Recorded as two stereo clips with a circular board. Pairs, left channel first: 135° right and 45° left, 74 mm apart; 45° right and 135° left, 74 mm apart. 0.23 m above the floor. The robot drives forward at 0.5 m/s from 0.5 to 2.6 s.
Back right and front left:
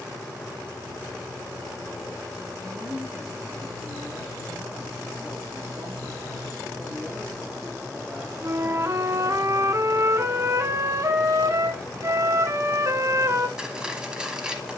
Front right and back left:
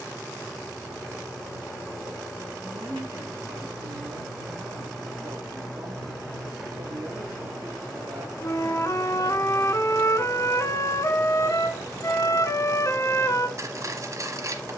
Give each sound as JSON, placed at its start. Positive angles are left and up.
{"t": 2.6, "sound": "a woman speaking", "azimuth_deg": 115, "distance_m": 2.0}
{"t": 8.4, "sound": "a flute", "azimuth_deg": 0, "distance_m": 0.7}
{"t": 13.6, "sound": "cutlery clinking", "azimuth_deg": 120, "distance_m": 1.1}